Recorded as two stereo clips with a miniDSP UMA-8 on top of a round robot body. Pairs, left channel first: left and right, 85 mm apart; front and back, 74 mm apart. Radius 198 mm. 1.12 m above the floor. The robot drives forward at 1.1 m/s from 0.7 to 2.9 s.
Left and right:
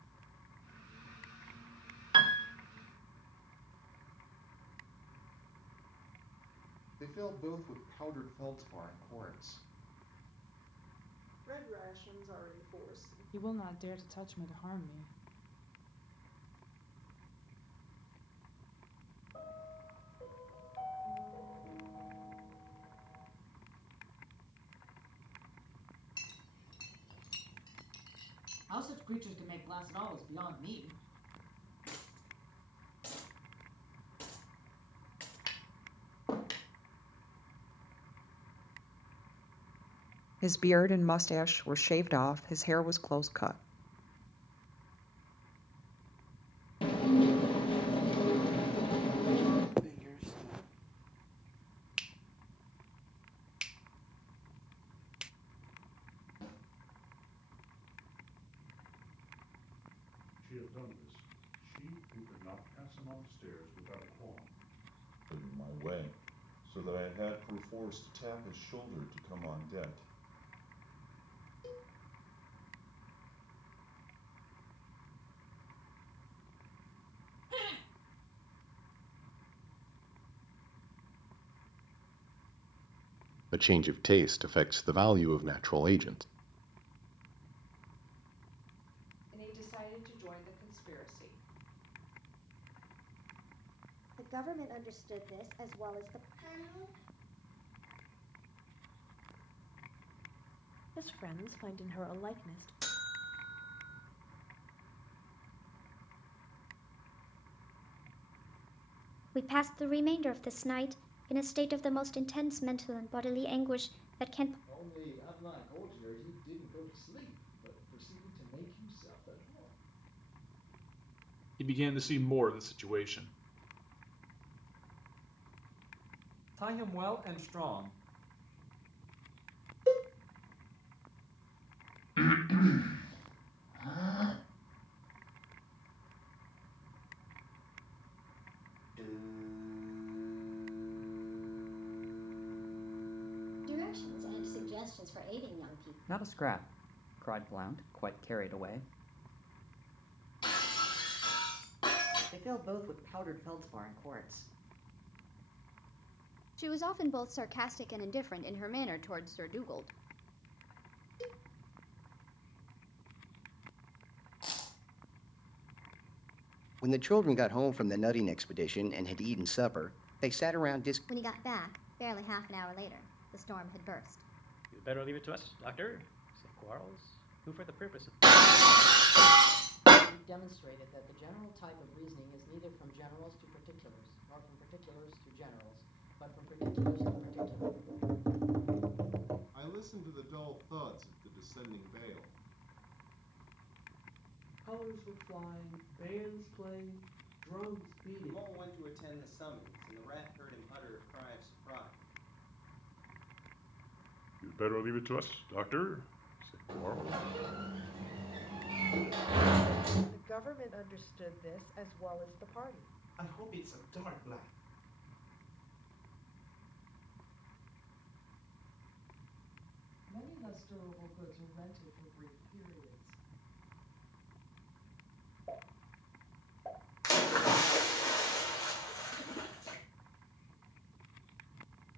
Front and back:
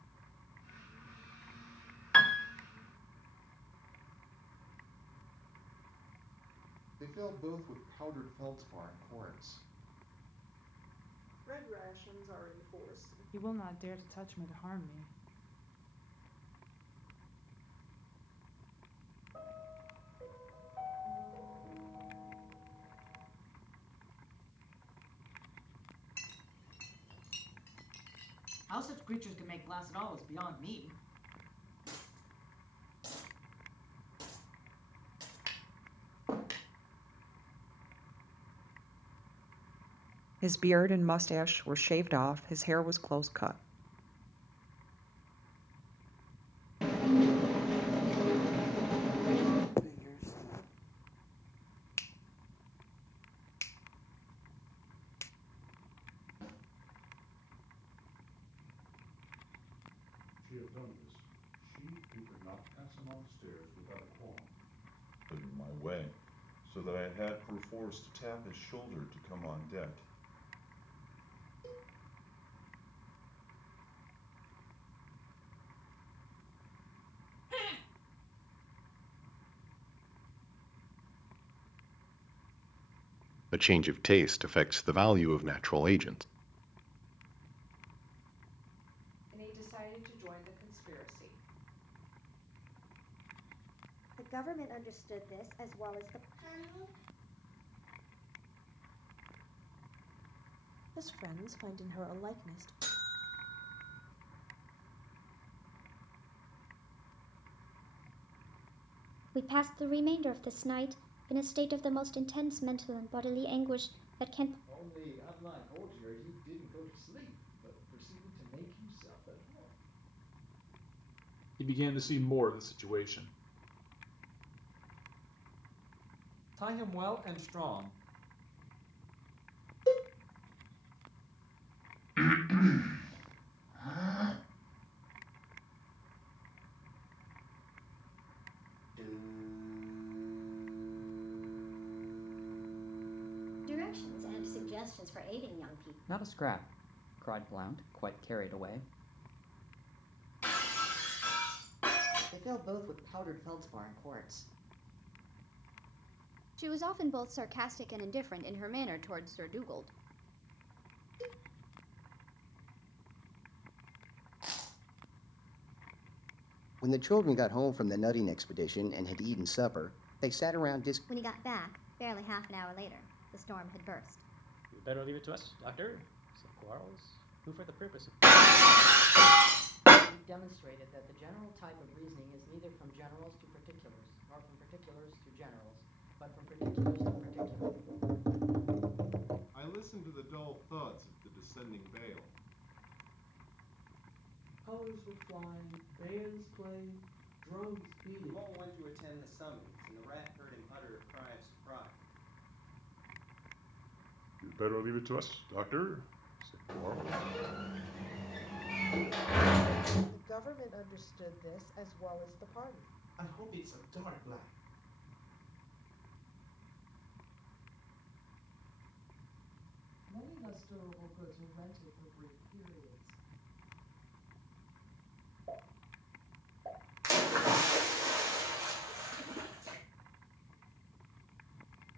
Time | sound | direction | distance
2.1 | a piano | 80° right | 1.2 m
7.0 | a man speaking | 140° left | 2.5 m
11.5 | a woman speaking | 130° right | 3.5 m
13.3 | a woman speaking | 65° left | 0.8 m
19.3 | a piano | 115° left | 3 m
26.2 | a clink | 65° left | 3 m
28.7 | a man speaking | 85° right | 3 m
31.9 | a dropped coin | 160° left | 5.5 m
35.5 | tapping | 130° left | 1.7 m
40.4 | a woman speaking | 135° left | 0.5 m
46.8 | dishes clattering | 95° left | 1.5 m
49.8 | a finger snap | 15° right | 0.5 m
56.4 | a snare drum | 120° left | 4 m
60.4 | a man speaking | 160° left | 4.5 m
65.3 | a man speaking | 70° right | 1.8 m
71.6 | a cowbell | 125° left | 0.8 m
77.5 | laughter | 110° right | 2.5 m
83.5 | a man speaking | 100° right | 0.5 m
89.3 | a woman speaking | 125° left | 3.5 m
94.2 | a woman speaking | 50° right | 1.0 m
96.3 | a child speaking | 140° right | 4.5 m
101.0 | a woman speaking | 155° left | 0.9 m
102.8 | a buzzer | straight behind | 4 m
109.3 | a woman speaking | straight behind | 0.6 m
114.7 | a man speaking | 115° left | 2 m
121.6 | a man speaking | straight ahead | 1.0 m
126.6 | a man speaking | 145° right | 1.6 m
129.9 | a cowbell | 30° right | 1.0 m
132.2 | breathing | 80° left | 2 m
139.0 | singing | 150° left | 5.5 m
143.7 | a woman speaking | 110° right | 3 m
146.1 | a man speaking | 35° left | 0.7 m
150.4 | breaking glass | 70° left | 4 m
152.3 | a man speaking | 155° right | 2 m
156.6 | a woman speaking | 140° left | 0.6 m
161.2 | a cowbell | 135° left | 1.2 m
164.4 | a dropped coin | 110° left | 1.2 m
166.8 | a man speaking | 10° left | 0.5 m
171.1 | a woman speaking | 45° left | 0.8 m
174.7 | a man speaking | 165° left | 0.7 m
178.2 | breaking glass | 120° right | 1.4 m
180.1 | a man speaking | 110° left | 2 m
186.6 | tapping | 145° right | 0.8 m
189.5 | a man speaking | 65° right | 1.8 m
194.6 | a woman speaking | 150° left | 2.5 m
198.2 | a man speaking | 135° left | 4 m
204.4 | a man speaking | 155° left | 0.8 m
206.7 | a sliding door | 85° right | 1.4 m
210.1 | a woman speaking | 20° left | 1.2 m
213.2 | a man speaking | 155° left | 5 m
220.1 | a woman speaking | 165° left | 6 m
225.5 | a pop | 175° right | 2 m
227.0 | a splash | 135° left | 3.5 m